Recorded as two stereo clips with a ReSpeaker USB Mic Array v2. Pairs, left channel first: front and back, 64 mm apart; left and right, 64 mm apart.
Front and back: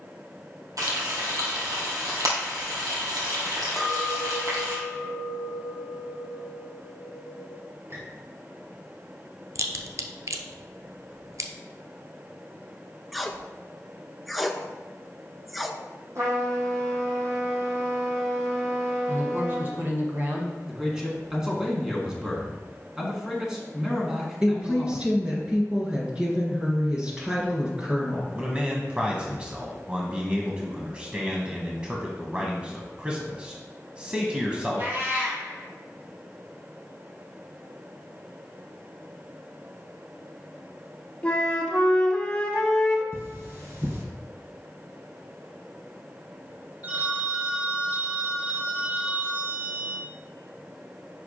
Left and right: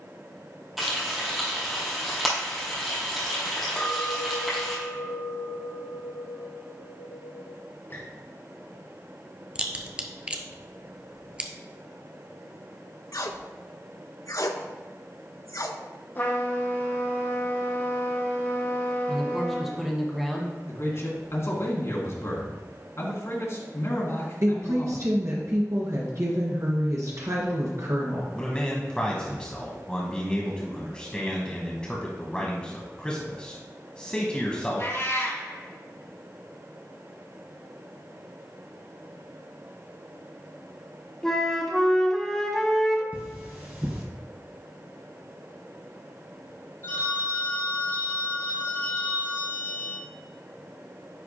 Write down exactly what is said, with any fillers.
When the corpse was put in the ground, the great ship Pennsylvania was burned, and the frigates Merrimack and It pleased him that people had given her his title of colonel. When a man prides himself on being able to understand and interpret the writings of Christmas, say to yourself,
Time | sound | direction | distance
0.8 | frying | straight behind | 2.5 m
3.8 | a clink | 85° left | 0.8 m
7.9 | a squeak | 140° left | 2 m
9.6 | a crack | 160° right | 0.7 m
13.1 | tape being pulled | 90° left | 0.6 m
16.1 | a trumpet | 145° left | 2 m
19.1 | a man speaking | 170° right | 1.6 m
20.7 | a man speaking | 100° left | 1.9 m
24.4 | a woman speaking | 110° right | 2 m
28.3 | a man speaking | 140° left | 1.0 m
34.8 | a cat meowing | 130° left | 3 m
41.2 | a flute | 15° left | 1.3 m
43.1 | cutlery clinking | 145° right | 1.9 m
46.8 | a phone ringing | 125° left | 1.7 m